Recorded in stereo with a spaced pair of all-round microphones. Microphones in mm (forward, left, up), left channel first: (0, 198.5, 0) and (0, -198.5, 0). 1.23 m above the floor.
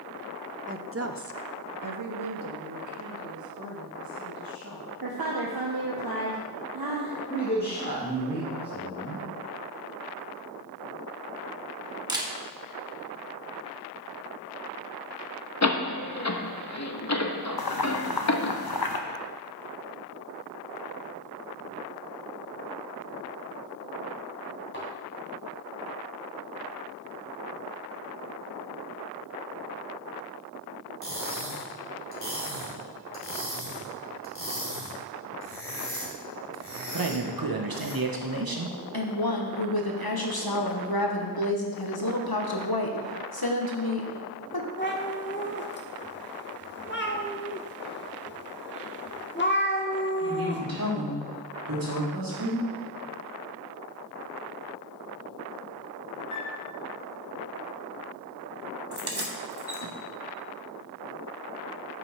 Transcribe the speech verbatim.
At dusk, every window where candles burned seemed a shop. Her father finally replied, "Ah, pretty good shot, Louie," said the woman. But I never could understand the explanation. And one who with an azure soul and raven blazoned had his little pocket of white said unto me, "You even tell me what's our husband?"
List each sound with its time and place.
0.7 s a woman speaking: 20° right (ahead or behind), 0.5 m; by 4.9 s 45° right (ahead or behind), 2.5 m
5.0 s a woman speaking: 65° right (ahead or behind), 0.9 m
7.3 s a man speaking: 25° left (ahead or behind), 2.5 m
12.1 s a camera shutter: 10° right (ahead or behind), 1.0 m
15.6 s a door slam: 40° left (ahead or behind), 0.7 m
17.6 s boiling: 65° left (ahead or behind), 0.6 m
24.7 s a thud: 30° left (ahead or behind), 2.5 m
31.0 s cutlery clinking: 30° left (ahead or behind), 2.5 m
36.9 s a man speaking: 60° right (ahead or behind), 0.8 m
38.9 s a woman speaking: 65° left (ahead or behind), 1.2 m
44.8 s a cat meowing: 30° left (ahead or behind), 0.9 m
50.2 s a woman speaking: 55° right (ahead or behind), 3 m
56.3 s a flute: 45° left (ahead or behind), 1.0 m
58.9 s keys jangling: 70° right (ahead or behind), 1.1 m